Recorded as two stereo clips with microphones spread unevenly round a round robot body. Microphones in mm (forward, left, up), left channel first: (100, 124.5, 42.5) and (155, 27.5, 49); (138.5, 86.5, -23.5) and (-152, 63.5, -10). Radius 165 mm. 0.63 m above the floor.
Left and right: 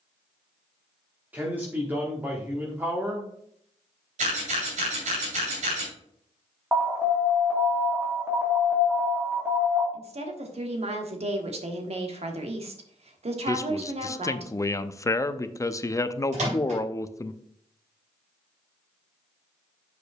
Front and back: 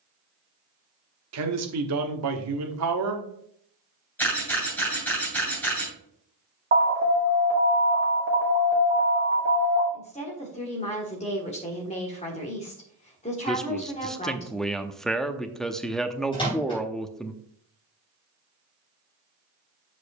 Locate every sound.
1.3 s a man speaking: 140° right, 1.0 m
4.2 s a camera shutter: 80° right, 2.5 m
6.7 s an alarm: 130° right, 1.8 m
9.9 s a woman speaking: 60° right, 1.3 m
13.5 s a man speaking: 90° left, 0.6 m
16.3 s a microwave: 70° right, 3 m